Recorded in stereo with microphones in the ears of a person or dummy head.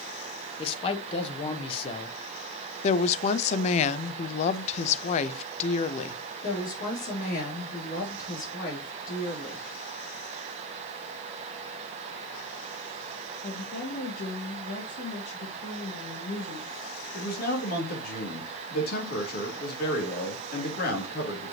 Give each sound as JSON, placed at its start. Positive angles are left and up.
{"t": 0.6, "sound": "a man speaking", "side_deg": 35, "distance_m": 1.1}
{"t": 2.8, "sound": "a woman speaking", "side_deg": 40, "distance_m": 0.7}
{"t": 6.4, "sound": "a woman speaking", "side_deg": 50, "distance_m": 3.5}
{"t": 13.4, "sound": "a woman speaking", "side_deg": 40, "distance_m": 2.5}
{"t": 17.1, "sound": "a man speaking", "side_deg": 50, "distance_m": 3.5}